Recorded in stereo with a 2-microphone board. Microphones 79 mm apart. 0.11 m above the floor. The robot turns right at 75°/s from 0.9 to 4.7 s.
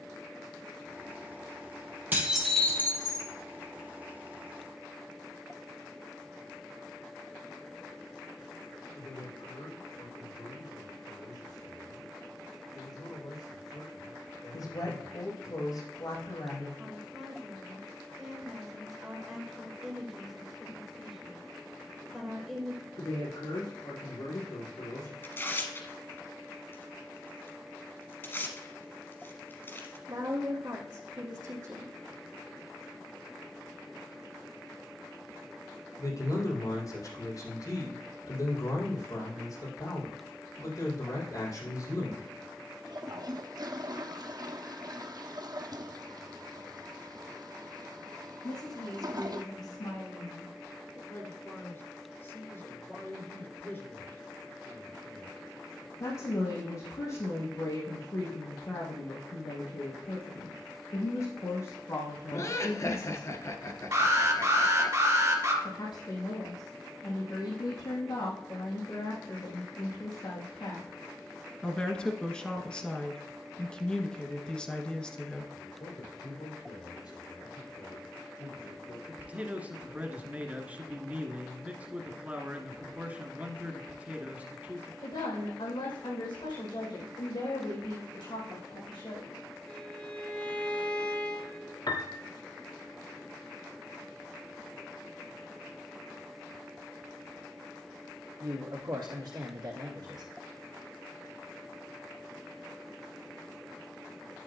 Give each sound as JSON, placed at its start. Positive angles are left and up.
{"t": 2.1, "sound": "dishes clattering", "azimuth_deg": -25, "distance_m": 2.0}
{"t": 8.9, "sound": "a man speaking", "side_deg": 60, "distance_m": 5.0}
{"t": 14.5, "sound": "a woman speaking", "side_deg": 55, "distance_m": 4.5}
{"t": 16.8, "sound": "a woman speaking", "side_deg": 0, "distance_m": 3.0}
{"t": 22.9, "sound": "a man speaking", "side_deg": 70, "distance_m": 4.5}
{"t": 25.2, "sound": "tearing paper", "side_deg": 30, "distance_m": 2.0}
{"t": 30.1, "sound": "a woman speaking", "side_deg": -40, "distance_m": 3.0}
{"t": 36.0, "sound": "a man speaking", "side_deg": 45, "distance_m": 4.0}
{"t": 42.9, "sound": "a toilet flushing", "side_deg": -55, "distance_m": 0.8}
{"t": 48.4, "sound": "a woman speaking", "side_deg": 60, "distance_m": 4.5}
{"t": 51.1, "sound": "a man speaking", "side_deg": 30, "distance_m": 1.9}
{"t": 56.0, "sound": "a woman speaking", "side_deg": 55, "distance_m": 3.5}
{"t": 62.3, "sound": "laughter", "side_deg": 40, "distance_m": 1.4}
{"t": 63.9, "sound": "an alarm", "side_deg": -40, "distance_m": 3.0}
{"t": 65.6, "sound": "a woman speaking", "side_deg": 60, "distance_m": 4.0}
{"t": 71.6, "sound": "a woman speaking", "side_deg": 10, "distance_m": 1.4}
{"t": 75.5, "sound": "a man speaking", "side_deg": 65, "distance_m": 4.0}
{"t": 79.1, "sound": "a man speaking", "side_deg": -20, "distance_m": 1.3}
{"t": 85.0, "sound": "a woman speaking", "side_deg": 80, "distance_m": 5.5}
{"t": 89.7, "sound": "a violin", "side_deg": 15, "distance_m": 1.4}
{"t": 91.9, "sound": "a piano", "side_deg": 60, "distance_m": 0.9}
{"t": 98.4, "sound": "a man speaking", "side_deg": -50, "distance_m": 2.5}